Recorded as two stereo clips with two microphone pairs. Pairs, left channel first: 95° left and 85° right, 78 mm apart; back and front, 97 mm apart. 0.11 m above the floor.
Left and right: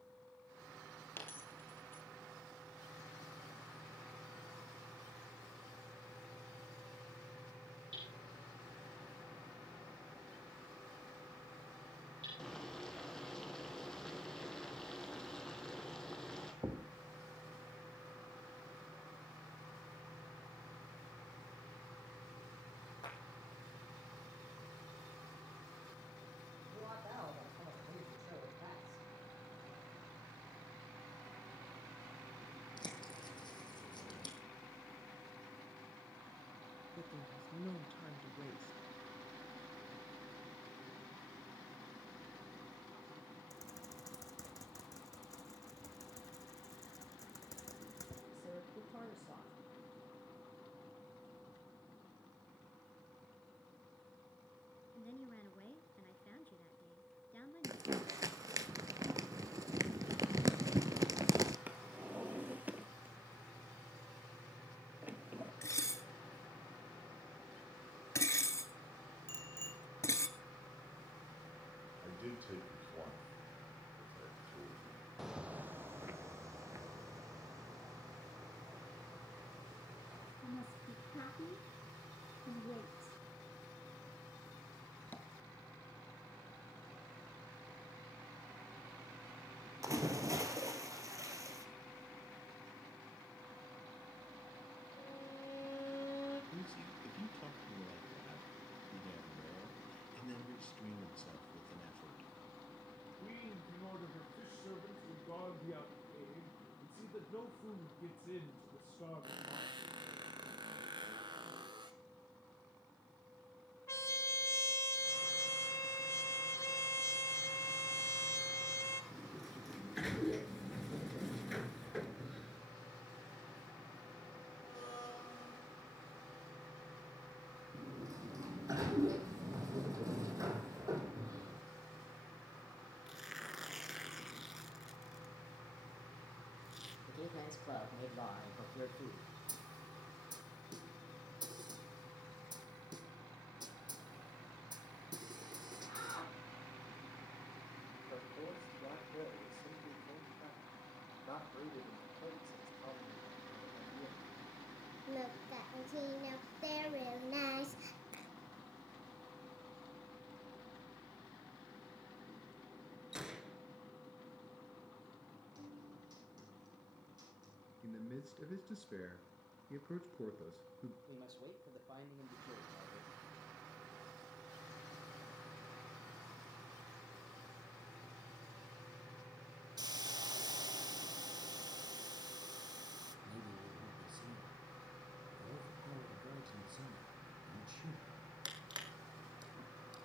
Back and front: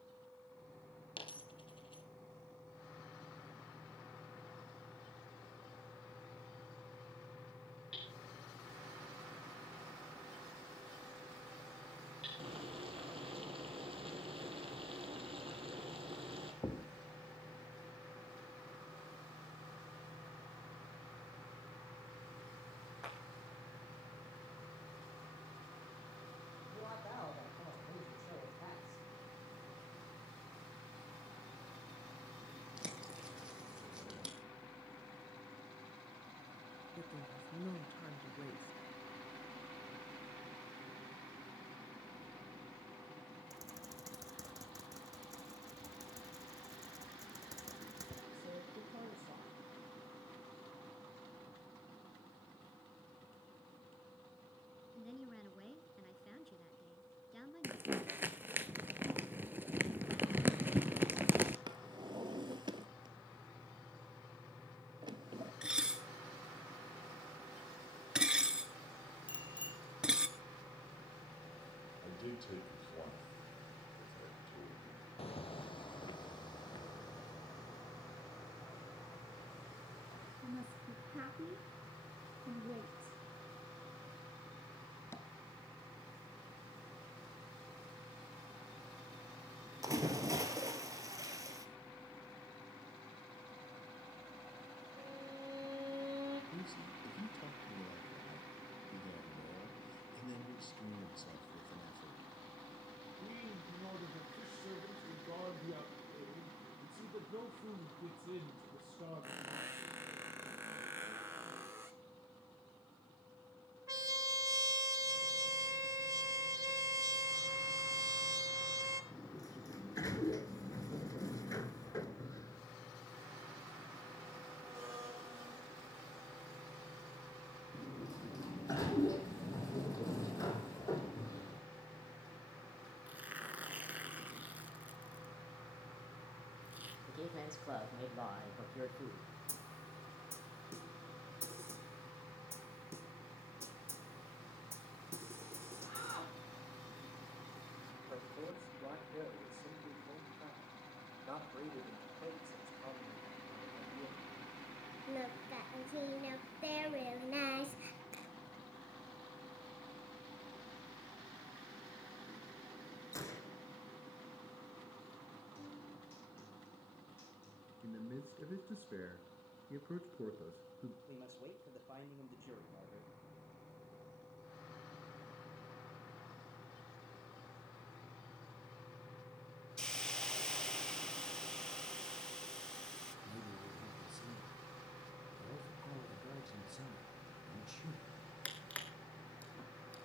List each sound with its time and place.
1.2 s a dropped coin: 155° left, 1.5 m
7.9 s hammering: 80° right, 8.5 m
12.4 s boiling: 15° left, 2.5 m
16.6 s a thud: 130° right, 1.4 m
23.0 s a clap: 85° left, 5 m
26.7 s a man speaking: 125° right, 8 m
32.8 s a bird: 80° left, 3 m
37.0 s a woman speaking: 150° left, 1.1 m
43.5 s typing on a keyboard: 50° left, 1.0 m
48.3 s a woman speaking: 5° right, 3 m
55.0 s a woman speaking: 90° left, 1.1 m
57.6 s crumpling: 60° right, 0.7 m
61.7 s a drawer: 20° right, 0.9 m
65.6 s dishes clattering: 75° left, 1.0 m
69.3 s a bicycle bell: 155° left, 2 m
72.0 s a man speaking: 155° right, 5 m
75.2 s footsteps: 170° right, 0.7 m; by 80.3 s 125° right, 6 m
80.4 s a woman speaking: 60° left, 1.6 m
85.1 s tapping: 140° left, 1.2 m
89.8 s a splash: 45° right, 1.9 m
95.0 s a violin: 45° left, 2 m
96.5 s a man speaking: 170° left, 2.5 m
103.2 s a man speaking: 35° left, 3.5 m
109.2 s a squeak: 65° right, 1.4 m
113.9 s a trumpet: 45° left, 1.1 m
119.1 s a sliding door: 175° right, 0.6 m
124.6 s a blender: 65° left, 8 m
127.7 s a sliding door: 125° right, 2.5 m
133.1 s tearing paper: 10° right, 1.0 m
137.1 s a man speaking: 80° left, 4 m
139.5 s a snare drum: 60° right, 0.8 m
145.8 s a shout: 110° left, 4 m
148.1 s a man speaking: 70° left, 8 m
155.1 s singing: 60° right, 1.5 m
158.1 s a finger snap: 55° right, 5 m
163.1 s a gunshot: 160° right, 1.5 m
165.6 s a guitar: 110° right, 9.5 m
167.8 s a man speaking: 10° right, 1.7 m
171.1 s a man speaking: 60° right, 2.5 m
179.8 s a hiss: 95° right, 0.9 m
183.2 s a man speaking: 85° right, 3.5 m
188.4 s crushing: 105° right, 2.5 m